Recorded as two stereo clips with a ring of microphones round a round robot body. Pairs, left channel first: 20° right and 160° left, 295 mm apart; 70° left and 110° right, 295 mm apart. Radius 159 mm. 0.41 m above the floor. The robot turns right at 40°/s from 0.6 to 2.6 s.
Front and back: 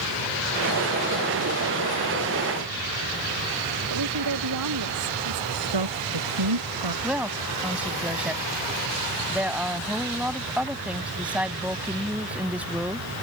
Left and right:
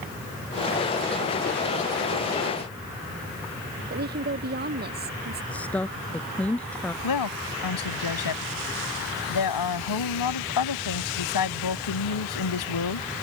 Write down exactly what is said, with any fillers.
We can go beyond this. Stop the queen as well, answered Rosette. There are a whole lot of other things besides volcanoes in this world.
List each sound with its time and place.
3.9 s a woman speaking: 170° right
5.5 s a woman speaking: 155° left
7.0 s a woman speaking: 70° left